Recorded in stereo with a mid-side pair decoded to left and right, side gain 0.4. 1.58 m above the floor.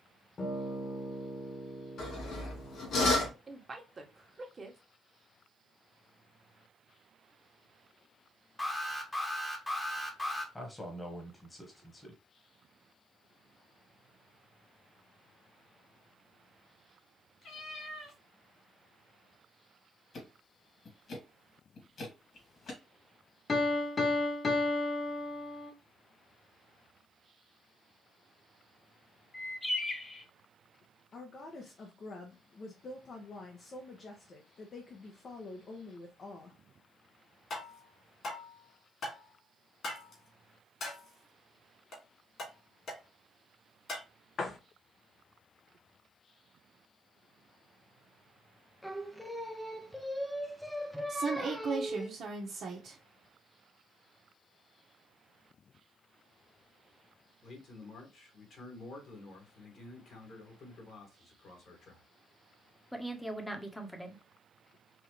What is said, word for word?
Invite the cricket? I saw no inconsistency. Our goddess of grub was built on lines so majestic that they could be followed only with awe. Some eight glaciers are in sight. Late in the march, we turned more to the north and again encountered open crevasses across our track. But Anthea would not be comforted.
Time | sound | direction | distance
0.4 | a guitar | 45° left | 1.8 m
2.0 | sawing | 70° left | 2 m
3.5 | a woman speaking | 30° right | 1.6 m
8.6 | an alarm | 30° left | 1.5 m
10.6 | a man speaking | 20° left | 1.7 m
17.4 | a cat meowing | 65° left | 3.5 m
20.1 | ticking | 60° left | 2.5 m
23.5 | a piano | 40° left | 1.1 m
29.3 | a bird | 30° left | 1.2 m
31.1 | a woman speaking | 55° left | 1.2 m
37.5 | tapping | 60° left | 3 m
44.4 | a door slam | 60° left | 1.2 m
48.8 | singing | 10° left | 0.9 m
51.1 | a woman speaking | 60° right | 1.3 m
57.4 | a man speaking | 65° left | 2.5 m
62.9 | a woman speaking | 15° left | 1.3 m